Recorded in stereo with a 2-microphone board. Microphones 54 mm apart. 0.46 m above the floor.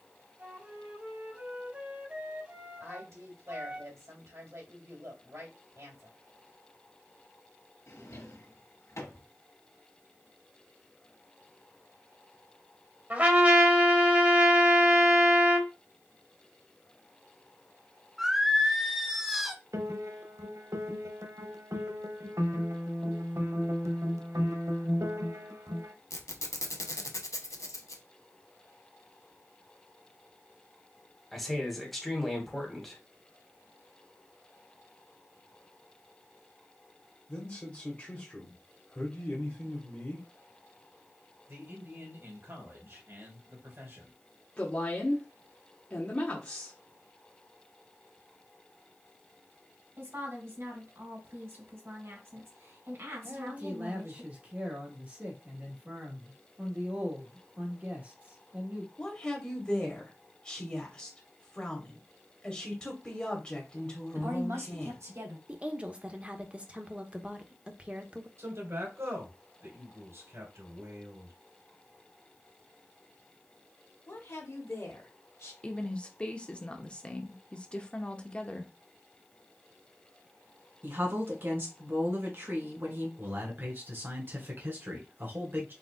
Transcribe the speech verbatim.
I declare, kids, sometimes lately you look right handsome. I say it is extremely important. Then said Sir Tristram, heard ye anything of me? The Indian in college and the profession. The lion and the mouse. His father was not at all pleased with his long absence, and asked how he lavishes care on the sick and infirm, on the old, on guests, and new. What have you there? She asked, frowning, as she took the object into her own hand. The body must be kept together. The angels that inhabit this temple of the body appear at the... Some tobacco, the eagle's captor wailed. What have you there? Even his face is not the same. He's different altogether. He huddled against the bole of a tree when he... Will add a page to scientific history. A whole big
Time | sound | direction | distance
0.4 | a flute | 25° right (ahead or behind) | 1.1 m
2.8 | a woman speaking | 65° right (ahead or behind) | 2.5 m
7.9 | a drawer | 65° left (ahead or behind) | 1.3 m
13.1 | a trumpet | 30° right (ahead or behind) | 0.9 m
18.2 | singing | 5° right (ahead or behind) | 0.7 m
19.7 | a piano | 70° right (ahead or behind) | 0.7 m
26.1 | a squeak | 80° left | 0.7 m
31.3 | a man speaking | centre (ahead or behind) | 1.7 m
37.3 | a man speaking | 25° left (ahead or behind) | 1.3 m
41.5 | a man speaking | 50° right (ahead or behind) | 2 m
44.6 | a woman speaking | 25° left (ahead or behind) | 1.2 m
50.0 | a woman speaking | 50° right (ahead or behind) | 2.0 m
53.2 | a man speaking | 25° right (ahead or behind) | 1.5 m
59.0 | a woman speaking | 20° left (ahead or behind) | 1.3 m
64.1 | a woman speaking | 70° right (ahead or behind) | 2.5 m
65.5 | a woman speaking | 25° right (ahead or behind) | 0.7 m
68.4 | a man speaking | 55° right (ahead or behind) | 2.5 m
74.1 | a woman speaking | 55° left (ahead or behind) | 1.5 m
75.6 | a woman speaking | 20° left (ahead or behind) | 0.7 m
80.8 | a woman speaking | 45° right (ahead or behind) | 2 m
83.2 | a man speaking | 40° right (ahead or behind) | 1.8 m